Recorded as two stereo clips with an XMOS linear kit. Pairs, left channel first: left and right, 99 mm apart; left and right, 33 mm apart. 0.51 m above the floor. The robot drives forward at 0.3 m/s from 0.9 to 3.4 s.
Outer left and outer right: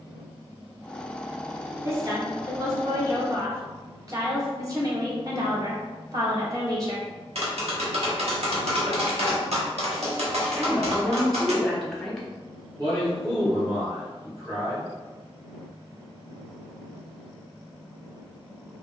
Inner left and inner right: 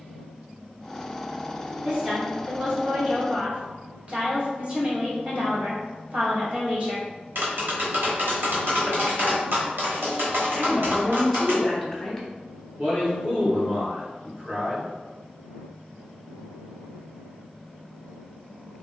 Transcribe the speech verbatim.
This done, the post-boy drove off. Giles, Mister Mingley, and Oliver followed at their leisure. "Hang up the wrong key, Doctor Crank." "What a fool am I," he cried.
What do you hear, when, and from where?
1.8 s a woman speaking: 30° right (ahead or behind), 1.1 m; by 7.1 s 35° right (ahead or behind), 1.0 m
7.3 s tapping: 85° right, 0.7 m
10.6 s a woman speaking: 5° left (ahead or behind), 0.8 m
12.8 s a man speaking: 45° right (ahead or behind), 1.1 m